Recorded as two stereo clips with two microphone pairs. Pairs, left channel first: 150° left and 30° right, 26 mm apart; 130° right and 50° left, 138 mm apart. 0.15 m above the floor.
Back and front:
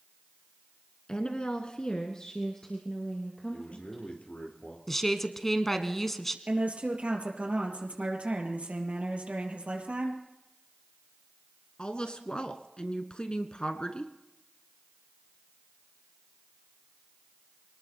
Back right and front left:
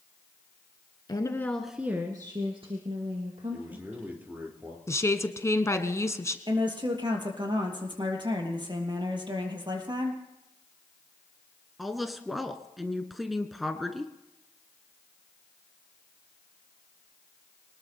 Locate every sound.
1.1 s a woman speaking: 170° right, 1.5 m; by 4.0 s 75° left, 4 m
3.5 s a man speaking: 125° left, 3.5 m
4.9 s a woman speaking: 150° right, 1.1 m
6.5 s a woman speaking: 5° right, 3 m
11.8 s a woman speaking: 135° left, 1.3 m